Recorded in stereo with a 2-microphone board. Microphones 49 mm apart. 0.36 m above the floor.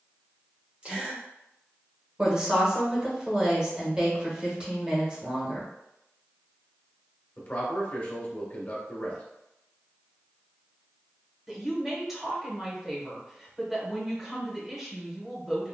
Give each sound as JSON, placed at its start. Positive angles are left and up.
{"t": 0.8, "sound": "a gasp", "side_deg": -30, "distance_m": 1.4}
{"t": 2.2, "sound": "a woman speaking", "side_deg": -20, "distance_m": 1.1}
{"t": 7.4, "sound": "a man speaking", "side_deg": 40, "distance_m": 1.0}
{"t": 11.5, "sound": "a woman speaking", "side_deg": -10, "distance_m": 0.9}